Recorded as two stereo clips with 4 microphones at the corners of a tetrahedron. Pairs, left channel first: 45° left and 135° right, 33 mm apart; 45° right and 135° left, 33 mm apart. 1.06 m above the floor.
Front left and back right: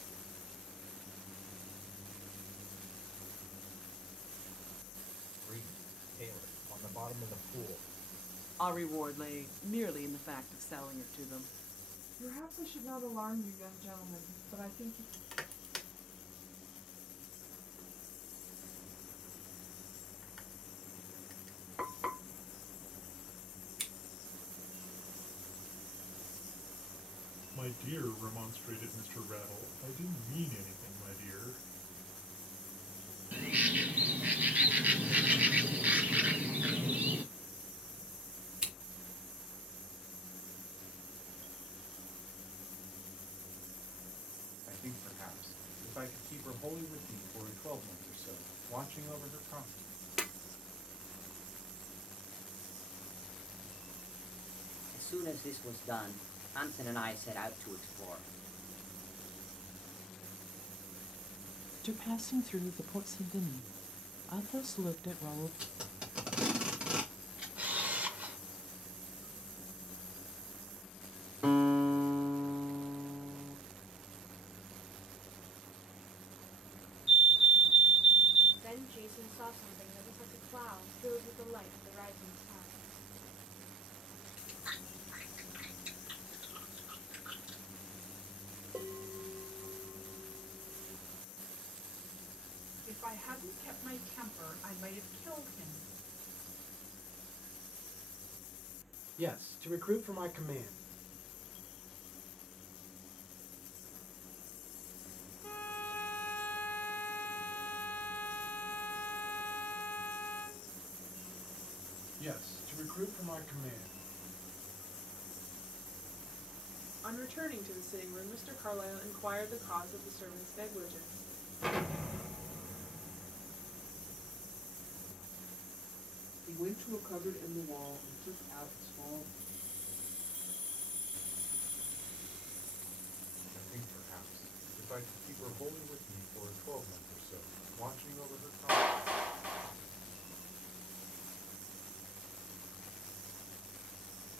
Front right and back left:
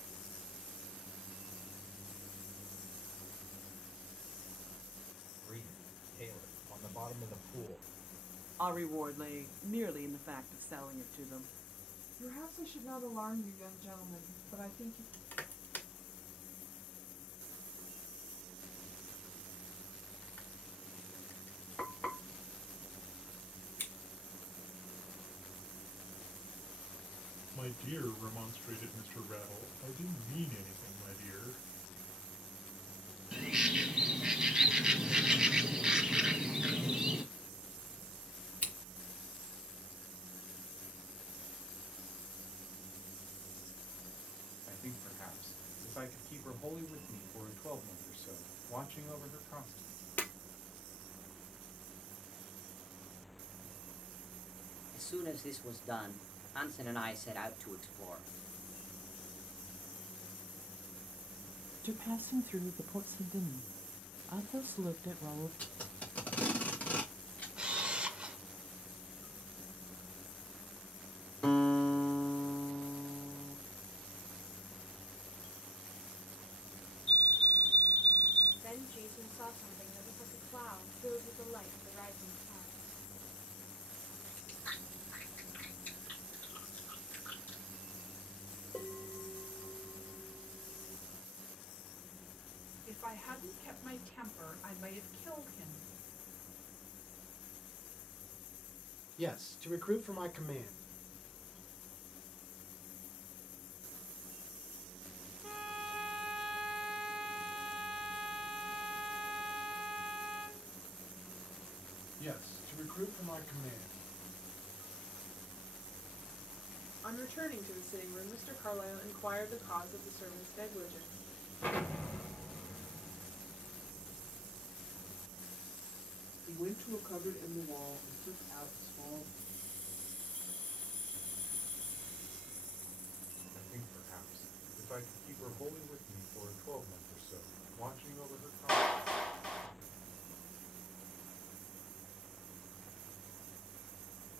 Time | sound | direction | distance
5.4 | a man speaking | 110° right | 4 m
8.6 | a woman speaking | 110° left | 0.9 m
12.2 | a woman speaking | 80° right | 1.7 m
15.1 | crushing | 35° right | 1.3 m
21.8 | frying | 85° right | 2.0 m
23.8 | scissors | 50° right | 1.6 m
27.5 | a man speaking | 100° right | 3 m
33.3 | a bird | 155° right | 1.2 m
38.6 | scissors | 80° right | 1.3 m
44.7 | a man speaking | 95° right | 1.6 m
50.2 | breaking glass | 60° right | 1.7 m
54.9 | a man speaking | 30° left | 1.3 m
61.8 | a woman speaking | 120° left | 0.6 m
65.6 | tape being pulled | 80° right | 1.8 m
67.6 | a camera shutter | 165° right | 0.9 m
71.4 | a guitar | 100° right | 3 m
77.1 | a fire alarm | 75° right | 1.4 m
78.6 | a woman speaking | 90° right | 1.9 m
84.2 | chewing | 80° right | 3.5 m
88.7 | a bell | 100° right | 3 m
92.9 | a woman speaking | 100° right | 3.5 m
99.2 | a man speaking | 130° right | 1.3 m
105.4 | a violin | 60° left | 0.5 m
112.2 | a man speaking | 70° right | 2 m
117.0 | a woman speaking | 75° right | 2 m
121.6 | an explosion | 50° right | 1.6 m
126.5 | a woman speaking | 85° right | 2.5 m
129.4 | keys jangling | 85° right | 2.5 m
133.5 | a man speaking | 100° right | 2.5 m
138.7 | a clap | 105° right | 2.0 m